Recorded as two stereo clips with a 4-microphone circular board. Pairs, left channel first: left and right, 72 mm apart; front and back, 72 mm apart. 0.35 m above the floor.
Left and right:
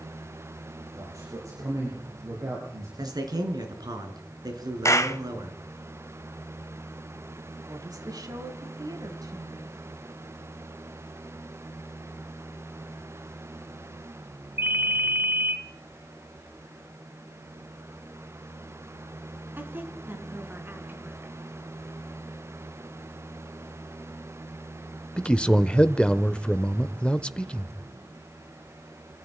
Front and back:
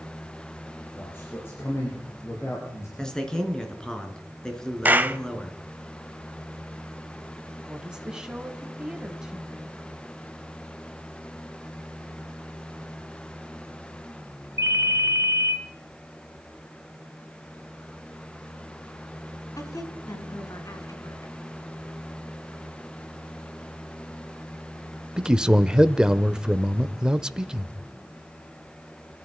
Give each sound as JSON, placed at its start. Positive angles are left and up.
{"t": 1.0, "sound": "a man speaking", "azimuth_deg": -55, "distance_m": 8.0}
{"t": 3.0, "sound": "a man speaking", "azimuth_deg": -80, "distance_m": 4.5}
{"t": 4.8, "sound": "a clap", "azimuth_deg": 120, "distance_m": 1.3}
{"t": 7.7, "sound": "a woman speaking", "azimuth_deg": -100, "distance_m": 3.5}
{"t": 14.6, "sound": "a ringtone", "azimuth_deg": -140, "distance_m": 2.0}
{"t": 19.6, "sound": "a woman speaking", "azimuth_deg": -30, "distance_m": 4.5}
{"t": 25.2, "sound": "a man speaking", "azimuth_deg": 125, "distance_m": 0.9}